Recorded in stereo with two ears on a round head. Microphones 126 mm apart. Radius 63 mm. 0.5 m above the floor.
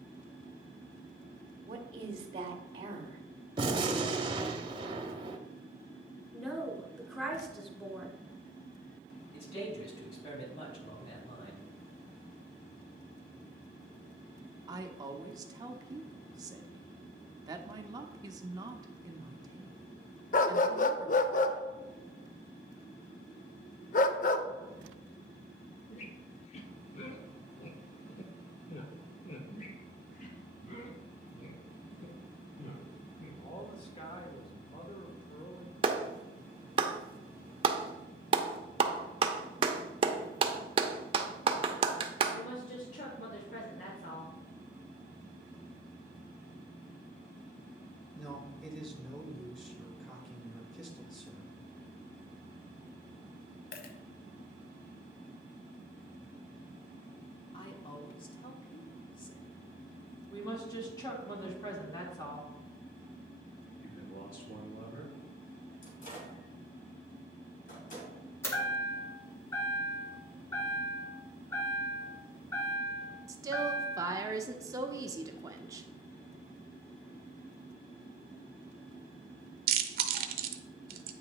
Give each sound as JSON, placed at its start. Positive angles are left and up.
{"t": 1.7, "sound": "a woman speaking", "side_deg": -35, "distance_m": 1.6}
{"t": 3.6, "sound": "a gunshot", "side_deg": -35, "distance_m": 0.9}
{"t": 6.3, "sound": "a woman speaking", "side_deg": 0, "distance_m": 2.0}
{"t": 9.3, "sound": "a man speaking", "side_deg": 35, "distance_m": 3.5}
{"t": 14.7, "sound": "a woman speaking", "side_deg": -25, "distance_m": 0.7}
{"t": 20.3, "sound": "a dog barking", "side_deg": 60, "distance_m": 0.5}
{"t": 25.9, "sound": "a squeak", "side_deg": 45, "distance_m": 0.9}
{"t": 29.5, "sound": "a squeak", "side_deg": 55, "distance_m": 1.7}
{"t": 33.4, "sound": "a man speaking", "side_deg": 35, "distance_m": 1.4}
{"t": 35.8, "sound": "a clap", "side_deg": -35, "distance_m": 0.7}
{"t": 42.3, "sound": "a woman speaking", "side_deg": 55, "distance_m": 1.4}
{"t": 48.1, "sound": "a man speaking", "side_deg": 5, "distance_m": 2.5}
{"t": 53.7, "sound": "a dropped coin", "side_deg": 70, "distance_m": 0.8}
{"t": 57.5, "sound": "a woman speaking", "side_deg": 35, "distance_m": 1.1}
{"t": 60.3, "sound": "a woman speaking", "side_deg": 25, "distance_m": 1.4}
{"t": 63.8, "sound": "a man speaking", "side_deg": 60, "distance_m": 4.0}
{"t": 65.8, "sound": "a microwave", "side_deg": 60, "distance_m": 2.5}
{"t": 68.4, "sound": "a chime", "side_deg": 15, "distance_m": 1.8}
{"t": 73.3, "sound": "a woman speaking", "side_deg": -25, "distance_m": 0.7}
{"t": 79.7, "sound": "chewing", "side_deg": -65, "distance_m": 0.7}